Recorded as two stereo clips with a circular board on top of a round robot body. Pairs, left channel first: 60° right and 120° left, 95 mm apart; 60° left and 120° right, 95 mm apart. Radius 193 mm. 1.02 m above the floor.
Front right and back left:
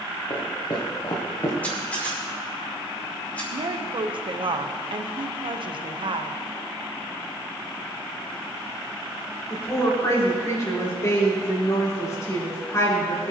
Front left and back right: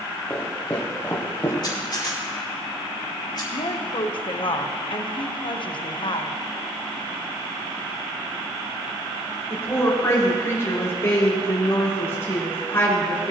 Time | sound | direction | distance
0.3 | footsteps | 15° right | 3 m
1.6 | a camera shutter | 15° left | 5.5 m
3.5 | a woman speaking | 90° left | 1.2 m
9.5 | a woman speaking | 5° right | 5.5 m